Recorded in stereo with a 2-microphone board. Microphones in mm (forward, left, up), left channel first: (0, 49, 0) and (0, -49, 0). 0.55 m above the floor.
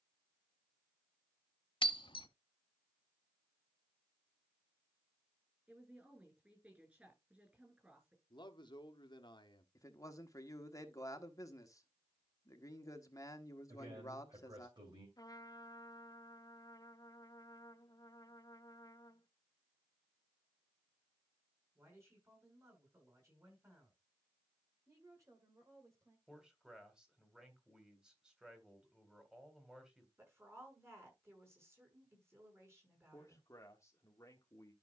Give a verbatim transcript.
It was the only three figure check which had come across the. Love is older than I am. If it wasn't for you, they'd go out of business. The green goods man you were going to Again, rob I says press I. delete. Why did she fall in love with the lodging when found? Negro children were always playing. Hoarse grass and rank weeds straggled over all the marshy. But for all that, there was a certain exhilaration about Hoarse her. Grass and rank weeds.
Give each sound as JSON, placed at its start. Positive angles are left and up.
{"t": 1.8, "sound": "breaking glass", "side_deg": 55, "distance_m": 0.8}
{"t": 5.7, "sound": "a woman speaking", "side_deg": -15, "distance_m": 6.5}
{"t": 8.3, "sound": "a man speaking", "side_deg": 50, "distance_m": 1.1}
{"t": 9.8, "sound": "a man speaking", "side_deg": 35, "distance_m": 1.3}
{"t": 13.7, "sound": "a man speaking", "side_deg": -50, "distance_m": 3.0}
{"t": 15.2, "sound": "a trumpet", "side_deg": 40, "distance_m": 0.7}
{"t": 21.8, "sound": "a man speaking", "side_deg": -25, "distance_m": 7.5}
{"t": 24.9, "sound": "a woman speaking", "side_deg": -30, "distance_m": 2.0}
{"t": 26.3, "sound": "a man speaking", "side_deg": -5, "distance_m": 2.5}
{"t": 30.2, "sound": "a woman speaking", "side_deg": -25, "distance_m": 5.5}
{"t": 33.1, "sound": "a man speaking", "side_deg": 30, "distance_m": 1.3}